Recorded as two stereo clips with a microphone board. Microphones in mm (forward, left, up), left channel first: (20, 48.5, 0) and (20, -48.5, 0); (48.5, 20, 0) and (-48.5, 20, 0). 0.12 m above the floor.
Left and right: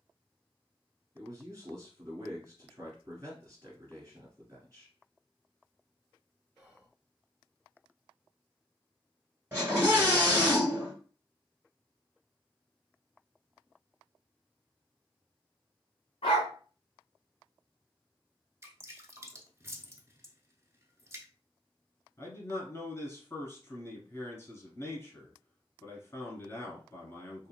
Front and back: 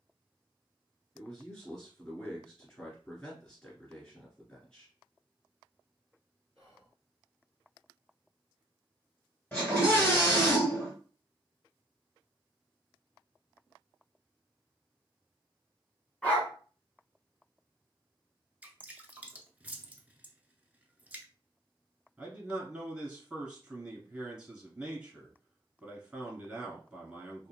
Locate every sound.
1.1 s a man speaking: 75° right, 1.6 m
6.5 s whispering: 5° right, 2.0 m
9.5 s a scream: 45° right, 1.9 m
16.2 s a dog barking: 75° left, 1.6 m
18.6 s dripping: 120° right, 0.6 m
22.2 s a man speaking: 115° left, 1.4 m